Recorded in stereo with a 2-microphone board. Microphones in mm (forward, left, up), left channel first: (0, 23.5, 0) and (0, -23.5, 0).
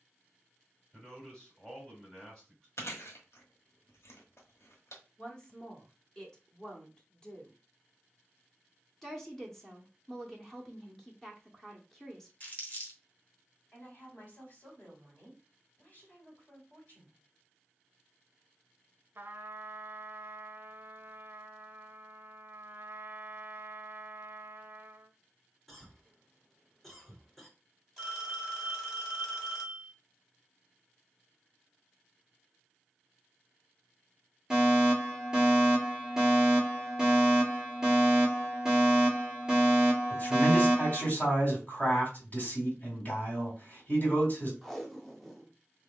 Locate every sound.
0.9 s a man speaking: 10° left (ahead or behind), 2 m
2.8 s chewing: 60° left (ahead or behind), 1.1 m
5.2 s a woman speaking: 15° left (ahead or behind), 1.2 m
9.0 s a woman speaking: 5° left (ahead or behind), 0.9 m
12.4 s crumpling: 30° left (ahead or behind), 1.2 m
13.7 s a woman speaking: 30° left (ahead or behind), 2.5 m
19.1 s a trumpet: 45° right (ahead or behind), 0.6 m
25.7 s a cough: 5° left (ahead or behind), 1.2 m
28.0 s a phone ringing: 5° left (ahead or behind), 1.7 m
34.5 s a fire alarm: 10° right (ahead or behind), 2.5 m
40.1 s a man speaking: 35° left (ahead or behind), 2 m
44.6 s tape being pulled: 5° left (ahead or behind), 0.8 m